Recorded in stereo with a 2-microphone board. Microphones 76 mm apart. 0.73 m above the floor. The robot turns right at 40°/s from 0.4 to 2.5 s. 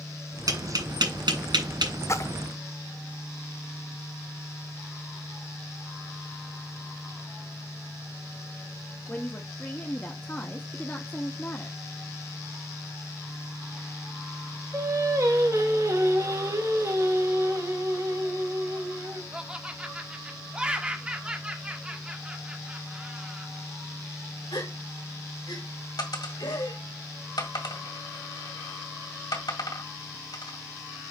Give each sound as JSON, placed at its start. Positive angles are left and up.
{"t": 0.5, "sound": "tapping", "side_deg": -55, "distance_m": 4.5}
{"t": 2.1, "sound": "a splash", "side_deg": 40, "distance_m": 0.8}
{"t": 9.1, "sound": "a woman speaking", "side_deg": 30, "distance_m": 1.5}
{"t": 14.7, "sound": "singing", "side_deg": -45, "distance_m": 3.5}
{"t": 19.3, "sound": "laughter", "side_deg": -15, "distance_m": 1.8}
{"t": 24.5, "sound": "a gasp", "side_deg": 85, "distance_m": 3.0}
{"t": 26.0, "sound": "a dropped coin", "side_deg": 65, "distance_m": 2.0}